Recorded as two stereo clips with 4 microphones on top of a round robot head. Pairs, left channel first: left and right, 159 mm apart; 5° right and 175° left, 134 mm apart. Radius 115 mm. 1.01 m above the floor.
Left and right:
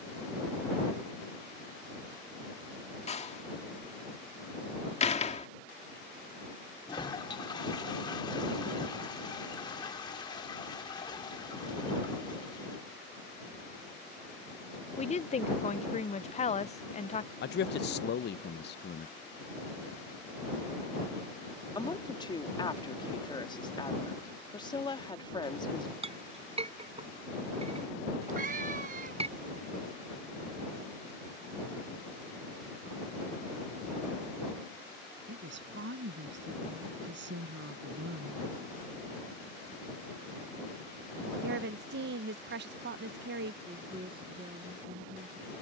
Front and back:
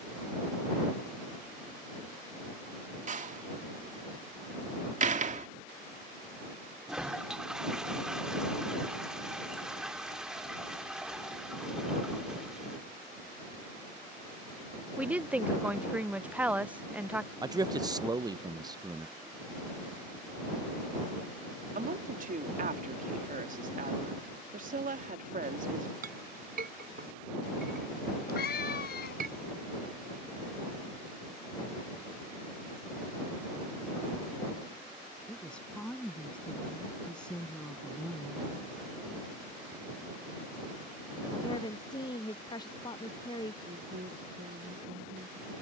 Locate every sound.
3.1 s a door slam: 140° left
6.9 s a toilet flushing: 95° left
15.0 s a woman speaking: 100° left
17.4 s a man speaking: 110° left
21.8 s a woman speaking: 155° left
26.0 s a clink: 145° right
28.3 s a cat meowing: 40° right
35.3 s a woman speaking: 90° right
41.4 s a woman speaking: 70° right
43.7 s a woman speaking: 150° right